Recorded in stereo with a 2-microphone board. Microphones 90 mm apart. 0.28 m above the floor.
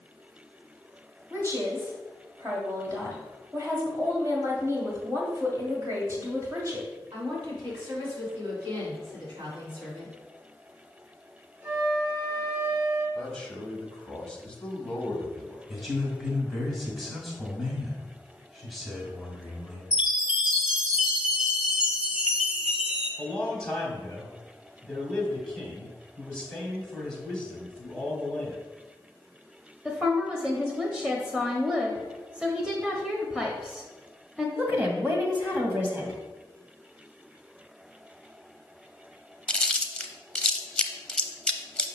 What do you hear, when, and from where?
1.3 s a woman speaking: 35° right (ahead or behind), 1.6 m
7.1 s a woman speaking: 60° right (ahead or behind), 2.5 m
11.6 s a flute: 25° right (ahead or behind), 3 m
13.2 s a man speaking: 15° left (ahead or behind), 1.2 m
15.7 s a man speaking: centre (ahead or behind), 1.9 m
19.9 s a chime: 10° right (ahead or behind), 1.0 m
23.2 s a man speaking: 10° left (ahead or behind), 1.8 m
29.9 s a woman speaking: 10° right (ahead or behind), 0.9 m
34.6 s a woman speaking: 20° right (ahead or behind), 1.4 m
39.5 s chewing: 10° left (ahead or behind), 0.5 m